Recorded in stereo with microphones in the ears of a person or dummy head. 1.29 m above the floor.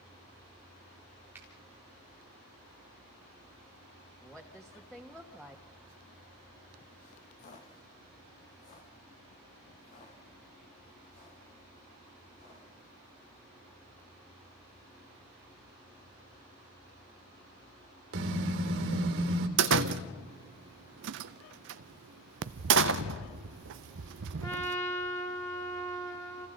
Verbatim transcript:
What does the thing look like?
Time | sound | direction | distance
1.4 | a finger snap | 10° right (ahead or behind) | 3 m
4.2 | a woman speaking | centre (ahead or behind) | 1.4 m
7.4 | footsteps | 35° left (ahead or behind) | 2 m
18.1 | a car horn | 75° right (ahead or behind) | 2.5 m
19.6 | a door slam | 60° right (ahead or behind) | 0.6 m
24.4 | a trumpet | 15° left (ahead or behind) | 2 m